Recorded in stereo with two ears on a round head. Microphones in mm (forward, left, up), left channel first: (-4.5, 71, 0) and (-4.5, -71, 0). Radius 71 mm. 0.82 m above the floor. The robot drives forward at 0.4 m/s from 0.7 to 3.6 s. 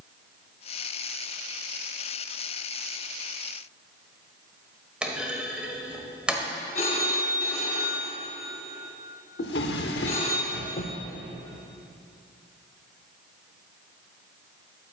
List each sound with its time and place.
5.0 s a clunk: 5° right (ahead or behind), 1.3 m
6.8 s a phone ringing: 40° left (ahead or behind), 1.6 m
9.4 s a drawer: 75° left (ahead or behind), 1.0 m